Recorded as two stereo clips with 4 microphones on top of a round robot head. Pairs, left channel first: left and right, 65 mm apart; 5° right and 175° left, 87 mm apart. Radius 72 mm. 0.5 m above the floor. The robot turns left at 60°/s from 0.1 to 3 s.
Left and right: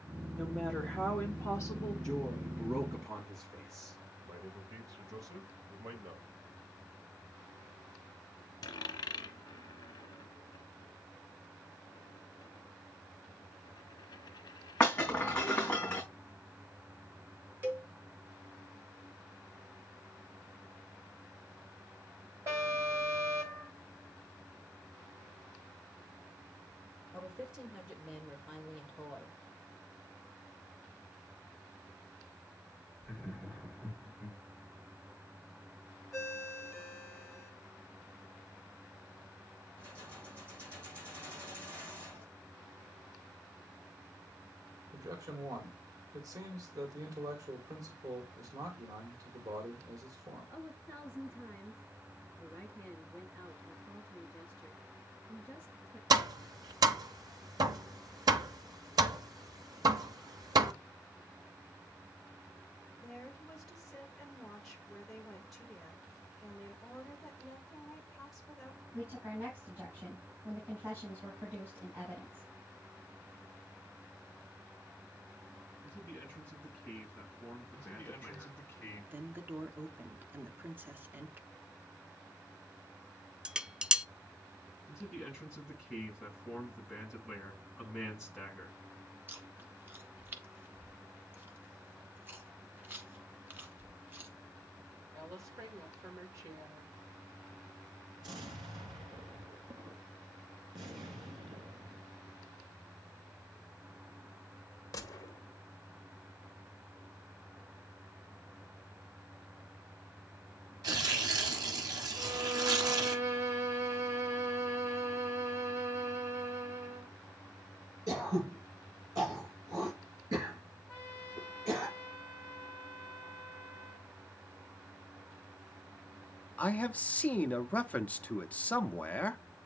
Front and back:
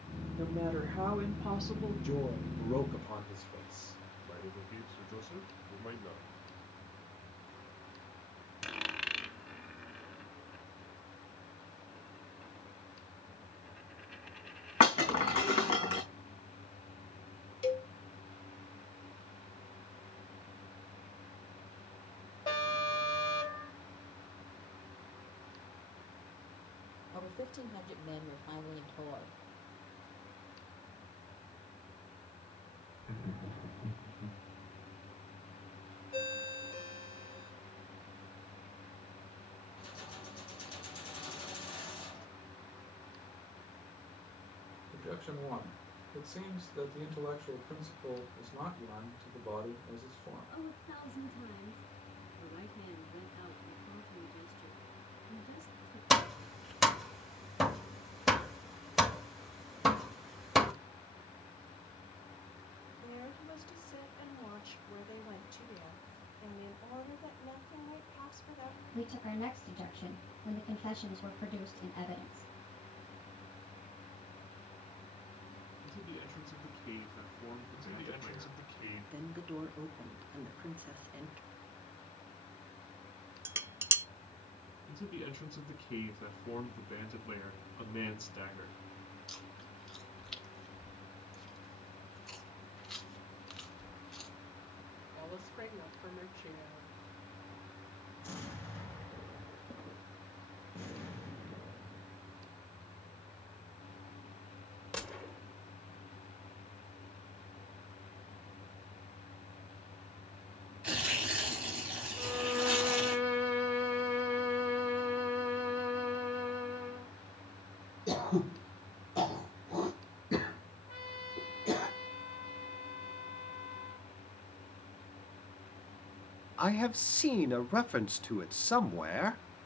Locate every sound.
0.4 s a woman speaking: 175° left, 1.7 m; by 1.9 s 80° left, 1.7 m
2.0 s a man speaking: 10° left, 6.5 m; by 4.0 s 50° right, 6.5 m
4.2 s a man speaking: 55° right, 2.0 m
8.6 s a dropped coin: 90° left, 1.6 m
14.8 s breaking glass: 10° left, 3.5 m
17.6 s a cowbell: 25° right, 1.1 m
22.5 s an alarm: 40° right, 6 m
27.1 s a woman speaking: 10° right, 2.0 m
33.0 s laughter: 10° right, 2.5 m
36.1 s a ringtone: straight ahead, 3 m
39.8 s keys jangling: 30° right, 5 m
44.9 s a man speaking: 100° right, 2.5 m
50.5 s a woman speaking: 30° right, 6.5 m
56.1 s tapping: 95° right, 1.1 m
63.0 s a woman speaking: straight ahead, 1.6 m
68.9 s a woman speaking: 25° right, 3.5 m
75.8 s a man speaking: 30° right, 6 m
77.7 s a man speaking: 20° left, 2.5 m
79.1 s a woman speaking: 120° right, 0.9 m
83.5 s dishes clattering: 155° right, 0.6 m
84.9 s a man speaking: 10° right, 6 m
89.3 s chewing: 85° right, 1.4 m
95.1 s a woman speaking: 55° right, 2.5 m
98.2 s an explosion: 75° right, 1.5 m
104.9 s a gunshot: 75° left, 1.5 m
110.8 s tearing paper: 105° right, 1.4 m
112.2 s a violin: 120° right, 1.8 m
118.1 s throat clearing: 50° right, 3.5 m
120.9 s a trumpet: straight ahead, 3.5 m
126.6 s a man speaking: 50° left, 0.8 m